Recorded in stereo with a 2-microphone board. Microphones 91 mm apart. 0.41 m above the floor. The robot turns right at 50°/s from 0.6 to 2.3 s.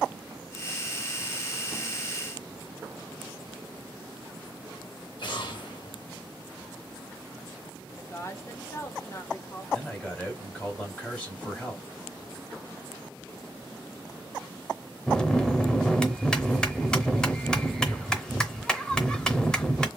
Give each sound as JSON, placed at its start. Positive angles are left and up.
{"t": 5.2, "sound": "an explosion", "side_deg": 60, "distance_m": 1.8}
{"t": 8.0, "sound": "a woman speaking", "side_deg": 30, "distance_m": 0.9}
{"t": 9.7, "sound": "a man speaking", "side_deg": 15, "distance_m": 1.8}
{"t": 15.1, "sound": "a bell", "side_deg": 10, "distance_m": 0.7}